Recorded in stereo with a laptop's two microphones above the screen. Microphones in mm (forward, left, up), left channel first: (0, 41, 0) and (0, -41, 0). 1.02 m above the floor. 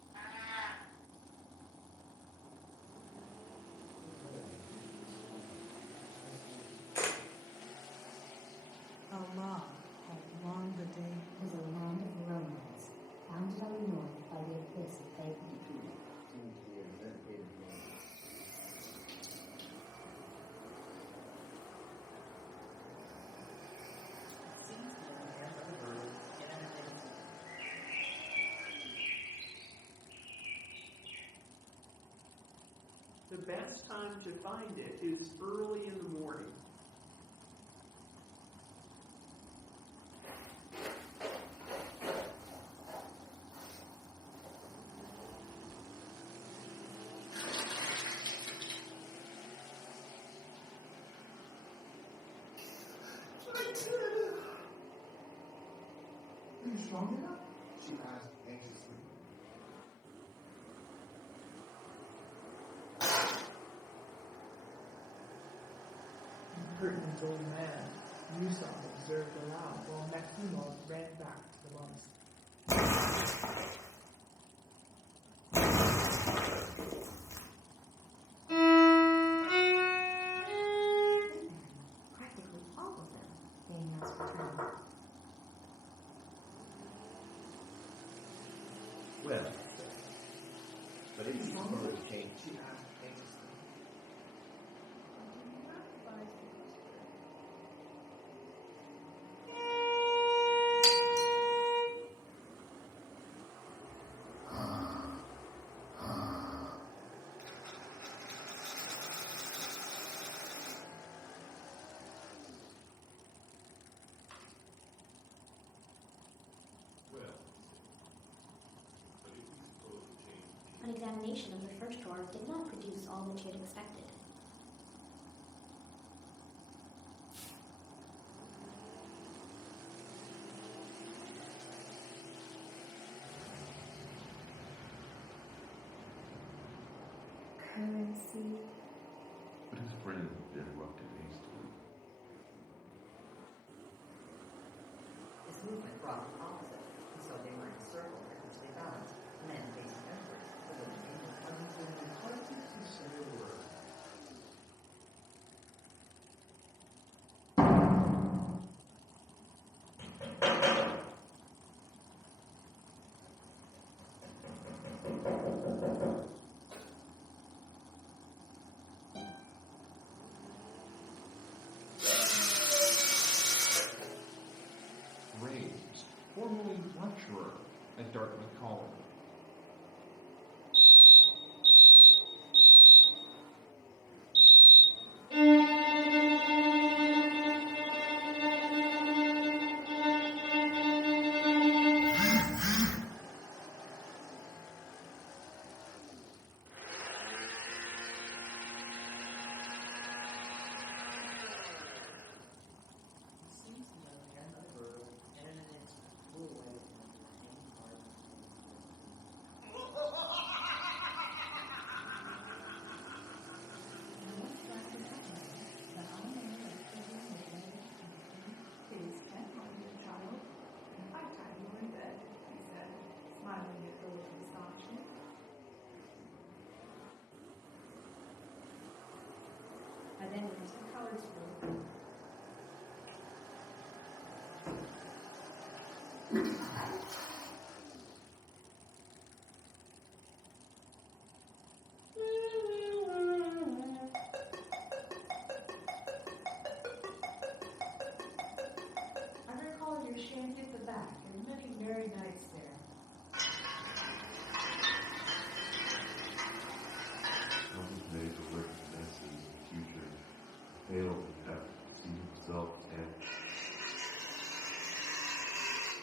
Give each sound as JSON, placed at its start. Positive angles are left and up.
{"t": 0.1, "sound": "a cat meowing", "side_deg": -75, "distance_m": 0.7}
{"t": 4.0, "sound": "a man speaking", "side_deg": 55, "distance_m": 1.0}
{"t": 7.0, "sound": "a camera shutter", "side_deg": 35, "distance_m": 0.6}
{"t": 9.1, "sound": "a woman speaking", "side_deg": 5, "distance_m": 0.5}
{"t": 11.4, "sound": "a woman speaking", "side_deg": -50, "distance_m": 1.3}
{"t": 15.4, "sound": "a man speaking", "side_deg": -50, "distance_m": 0.9}
{"t": 17.7, "sound": "a running tap", "side_deg": -60, "distance_m": 0.8}
{"t": 24.4, "sound": "a man speaking", "side_deg": 20, "distance_m": 1.1}
{"t": 27.5, "sound": "a bird", "side_deg": 35, "distance_m": 1.6}
{"t": 33.3, "sound": "a woman speaking", "side_deg": -25, "distance_m": 0.5}
{"t": 39.4, "sound": "footsteps", "side_deg": -45, "distance_m": 1.3}
{"t": 45.6, "sound": "crumpling", "side_deg": 60, "distance_m": 0.8}
{"t": 52.6, "sound": "a sneeze", "side_deg": 50, "distance_m": 1.0}
{"t": 56.6, "sound": "a man speaking", "side_deg": 60, "distance_m": 1.6}
{"t": 63.0, "sound": "a gunshot", "side_deg": 65, "distance_m": 1.8}
{"t": 66.5, "sound": "a woman speaking", "side_deg": -65, "distance_m": 0.8}
{"t": 72.7, "sound": "an explosion", "side_deg": 40, "distance_m": 0.6}
{"t": 78.5, "sound": "a violin", "side_deg": 50, "distance_m": 1.1}
{"t": 81.3, "sound": "a woman speaking", "side_deg": 45, "distance_m": 0.6}
{"t": 84.0, "sound": "knocking", "side_deg": 60, "distance_m": 1.3}
{"t": 89.2, "sound": "a man speaking", "side_deg": -30, "distance_m": 0.7}
{"t": 91.2, "sound": "a man speaking", "side_deg": 70, "distance_m": 1.8}
{"t": 95.2, "sound": "a woman speaking", "side_deg": 55, "distance_m": 0.5}
{"t": 99.5, "sound": "a violin", "side_deg": 40, "distance_m": 0.7}
{"t": 100.8, "sound": "breaking glass", "side_deg": -45, "distance_m": 0.6}
{"t": 103.8, "sound": "breathing", "side_deg": -55, "distance_m": 1.1}
{"t": 107.4, "sound": "a dropped coin", "side_deg": 25, "distance_m": 1.2}
{"t": 114.3, "sound": "chewing", "side_deg": -10, "distance_m": 1.2}
{"t": 117.1, "sound": "a man speaking", "side_deg": -45, "distance_m": 1.3}
{"t": 120.8, "sound": "a woman speaking", "side_deg": 0, "distance_m": 0.6}
{"t": 127.3, "sound": "tearing paper", "side_deg": 0, "distance_m": 0.7}
{"t": 133.2, "sound": "an explosion", "side_deg": -65, "distance_m": 1.3}
{"t": 137.6, "sound": "a woman speaking", "side_deg": -40, "distance_m": 0.9}
{"t": 139.7, "sound": "a man speaking", "side_deg": -15, "distance_m": 0.7}
{"t": 145.4, "sound": "a woman speaking", "side_deg": -25, "distance_m": 1.2}
{"t": 151.4, "sound": "a man speaking", "side_deg": 75, "distance_m": 1.2}
{"t": 157.6, "sound": "a door slam", "side_deg": 70, "distance_m": 0.8}
{"t": 160.0, "sound": "hammering", "side_deg": 35, "distance_m": 1.0}
{"t": 166.7, "sound": "a snare drum", "side_deg": -70, "distance_m": 1.3}
{"t": 169.2, "sound": "a guitar", "side_deg": 70, "distance_m": 1.1}
{"t": 172.0, "sound": "a drill", "side_deg": 70, "distance_m": 1.6}
{"t": 174.0, "sound": "a snare drum", "side_deg": 75, "distance_m": 2.0}
{"t": 175.3, "sound": "a man speaking", "side_deg": -15, "distance_m": 0.6}
{"t": 180.7, "sound": "a fire alarm", "side_deg": -20, "distance_m": 1.1}
{"t": 185.3, "sound": "a violin", "side_deg": -85, "distance_m": 1.1}
{"t": 192.0, "sound": "a phone buzzing", "side_deg": -50, "distance_m": 1.3}
{"t": 196.7, "sound": "a blender", "side_deg": -20, "distance_m": 0.6}
{"t": 203.4, "sound": "a man speaking", "side_deg": 70, "distance_m": 1.8}
{"t": 209.6, "sound": "laughter", "side_deg": 40, "distance_m": 0.5}
{"t": 214.2, "sound": "a woman speaking", "side_deg": -25, "distance_m": 0.9}
{"t": 218.9, "sound": "a woman speaking", "side_deg": 25, "distance_m": 0.8}
{"t": 230.2, "sound": "a woman speaking", "side_deg": -5, "distance_m": 0.9}
{"t": 231.6, "sound": "a cupboard door", "side_deg": -25, "distance_m": 0.7}
{"t": 236.3, "sound": "a toilet flushing", "side_deg": -50, "distance_m": 1.1}
{"t": 242.2, "sound": "singing", "side_deg": 35, "distance_m": 2.0}
{"t": 244.1, "sound": "a ringtone", "side_deg": -45, "distance_m": 0.5}
{"t": 249.5, "sound": "a woman speaking", "side_deg": 65, "distance_m": 1.4}
{"t": 253.3, "sound": "a chime", "side_deg": -50, "distance_m": 0.8}
{"t": 257.7, "sound": "a man speaking", "side_deg": 30, "distance_m": 1.6}
{"t": 263.2, "sound": "cutlery clinking", "side_deg": -35, "distance_m": 1.0}